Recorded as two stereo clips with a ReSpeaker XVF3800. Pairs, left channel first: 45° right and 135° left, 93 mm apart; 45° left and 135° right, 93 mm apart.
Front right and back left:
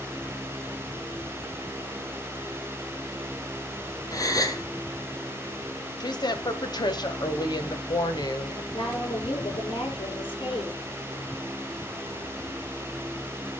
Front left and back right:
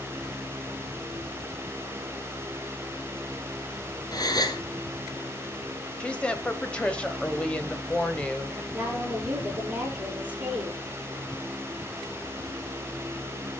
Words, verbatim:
She sent for Patricia early in the forenoon. Not only you, but the man in the state.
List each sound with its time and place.
4.1 s a gasp: 5° left, 1.6 m
6.0 s a woman speaking: 30° right, 1.9 m
8.7 s a woman speaking: 65° right, 10 m